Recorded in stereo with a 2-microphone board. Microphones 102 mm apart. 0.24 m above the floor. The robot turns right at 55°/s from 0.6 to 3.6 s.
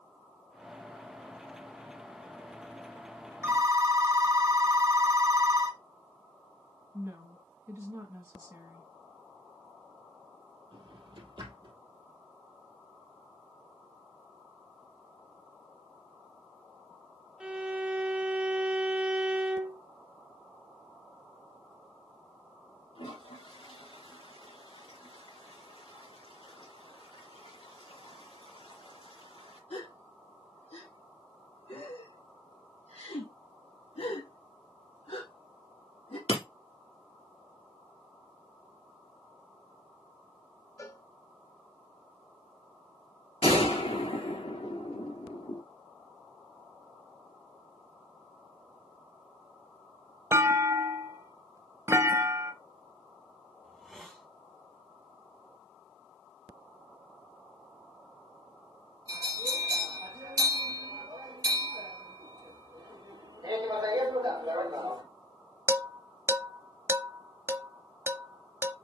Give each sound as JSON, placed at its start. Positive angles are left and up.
{"t": 3.4, "sound": "a phone ringing", "side_deg": -25, "distance_m": 1.2}
{"t": 6.9, "sound": "a woman speaking", "side_deg": -20, "distance_m": 2.0}
{"t": 10.7, "sound": "a drawer", "side_deg": -55, "distance_m": 2.5}
{"t": 17.4, "sound": "a violin", "side_deg": -10, "distance_m": 0.6}
{"t": 22.9, "sound": "a toilet flushing", "side_deg": 70, "distance_m": 3.5}
{"t": 29.7, "sound": "a gasp", "side_deg": 85, "distance_m": 3.5}
{"t": 36.3, "sound": "breaking glass", "side_deg": 80, "distance_m": 3.0}
{"t": 40.8, "sound": "a cowbell", "side_deg": 30, "distance_m": 1.4}
{"t": 43.4, "sound": "a gunshot", "side_deg": 75, "distance_m": 1.7}
{"t": 50.3, "sound": "a clunk", "side_deg": -30, "distance_m": 0.7}
{"t": 53.6, "sound": "a hiss", "side_deg": 0, "distance_m": 2.0}
{"t": 59.1, "sound": "a bell", "side_deg": -35, "distance_m": 3.0}
{"t": 65.7, "sound": "dishes clattering", "side_deg": -25, "distance_m": 0.8}